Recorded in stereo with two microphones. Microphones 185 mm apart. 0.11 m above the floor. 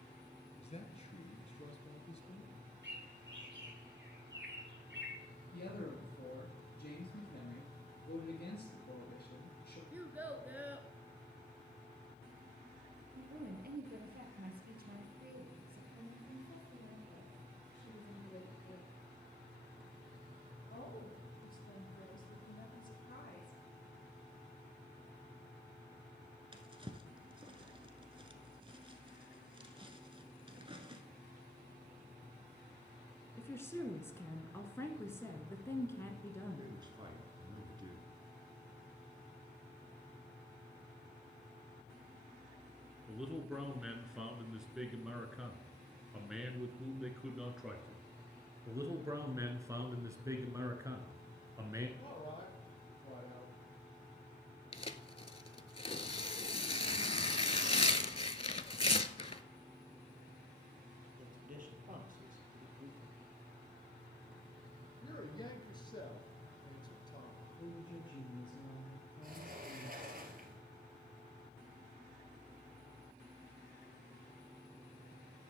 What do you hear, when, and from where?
0.6 s a man speaking: 35° left (ahead or behind), 1.4 m
2.8 s a bird: 75° right (ahead or behind), 3.5 m
5.5 s a man speaking: 55° left (ahead or behind), 2.5 m
9.9 s a child speaking: 10° right (ahead or behind), 1.0 m
13.2 s a woman speaking: 55° right (ahead or behind), 2 m
15.9 s a woman speaking: 40° left (ahead or behind), 5 m
20.7 s a woman speaking: 50° left (ahead or behind), 3.5 m
26.5 s a drawer: 30° right (ahead or behind), 1.0 m
33.4 s a woman speaking: 15° left (ahead or behind), 1.2 m
36.6 s a man speaking: 25° right (ahead or behind), 1.4 m
43.1 s a man speaking: 5° right (ahead or behind), 1.4 m
48.6 s a man speaking: 15° right (ahead or behind), 1.2 m
52.0 s a man speaking: 30° left (ahead or behind), 2.5 m
54.7 s tearing paper: 35° left (ahead or behind), 0.5 m
61.2 s a man speaking: 50° right (ahead or behind), 2.5 m
65.0 s a man speaking: 25° left (ahead or behind), 2 m
67.6 s a woman speaking: 25° left (ahead or behind), 2.5 m
69.2 s a sliding door: 50° right (ahead or behind), 1.8 m